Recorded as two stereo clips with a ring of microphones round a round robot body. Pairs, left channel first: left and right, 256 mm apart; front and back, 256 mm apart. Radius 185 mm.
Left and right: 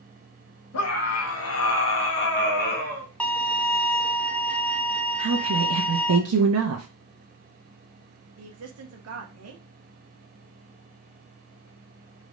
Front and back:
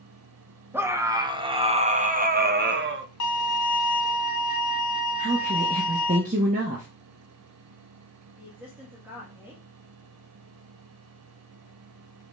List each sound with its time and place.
0.7 s a scream: 100° left, 2.0 m; by 3.1 s 150° left, 1.6 m
3.2 s a violin: 5° left, 1.2 m
5.2 s a woman speaking: 115° right, 1.0 m
8.4 s a woman speaking: 95° right, 1.5 m